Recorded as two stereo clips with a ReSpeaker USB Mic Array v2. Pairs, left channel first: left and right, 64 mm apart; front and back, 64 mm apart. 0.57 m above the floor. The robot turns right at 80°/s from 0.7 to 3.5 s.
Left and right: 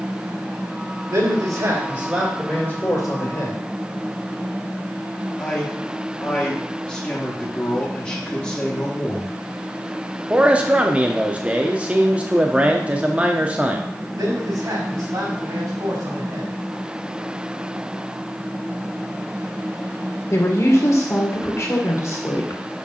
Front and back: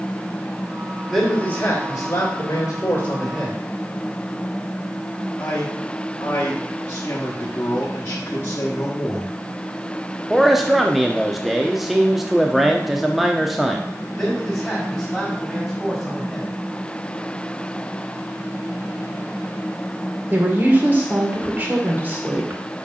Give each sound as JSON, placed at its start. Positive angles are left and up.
{"t": 1.1, "sound": "a man speaking", "azimuth_deg": -90, "distance_m": 2.0}
{"t": 5.4, "sound": "a man speaking", "azimuth_deg": 35, "distance_m": 1.1}
{"t": 10.3, "sound": "a man speaking", "azimuth_deg": -100, "distance_m": 0.6}
{"t": 14.2, "sound": "a man speaking", "azimuth_deg": -90, "distance_m": 3.5}
{"t": 20.3, "sound": "a woman speaking", "azimuth_deg": 125, "distance_m": 1.6}